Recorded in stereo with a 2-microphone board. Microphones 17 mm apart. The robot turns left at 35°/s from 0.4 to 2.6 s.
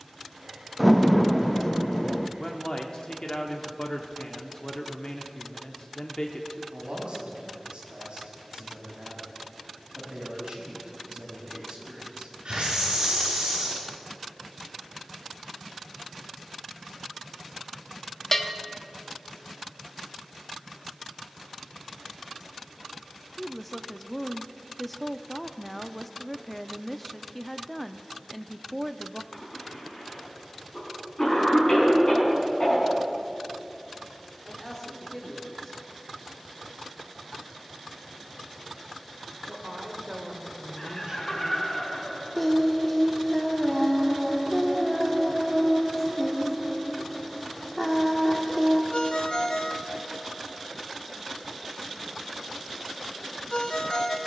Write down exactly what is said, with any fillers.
When light, take it out into buttered pans, let it remain a few minutes, then bake it too. A log setting is fast as another matter, but they are cheap as everyday experiences. Heedless of his wound, his whole thought now was to repair the mischief he had done, and he poured the bucket.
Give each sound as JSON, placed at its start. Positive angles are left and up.
{"t": 0.8, "sound": "a door slam", "azimuth_deg": -175, "distance_m": 0.5}
{"t": 2.4, "sound": "a man speaking", "side_deg": 55, "distance_m": 1.0}
{"t": 6.7, "sound": "a man speaking", "side_deg": -70, "distance_m": 3.5}
{"t": 12.4, "sound": "a hiss", "side_deg": -60, "distance_m": 5.0}
{"t": 18.3, "sound": "a bell", "side_deg": 25, "distance_m": 0.8}
{"t": 23.4, "sound": "a woman speaking", "side_deg": 10, "distance_m": 0.6}
{"t": 29.3, "sound": "a cough", "side_deg": 35, "distance_m": 5.5}
{"t": 34.5, "sound": "a man speaking", "side_deg": 15, "distance_m": 1.7}
{"t": 39.5, "sound": "a woman speaking", "side_deg": -50, "distance_m": 2.0}
{"t": 40.8, "sound": "laughter", "side_deg": 35, "distance_m": 2.5}
{"t": 42.4, "sound": "singing", "side_deg": 10, "distance_m": 1.3}
{"t": 48.9, "sound": "a ringtone", "side_deg": 70, "distance_m": 1.4}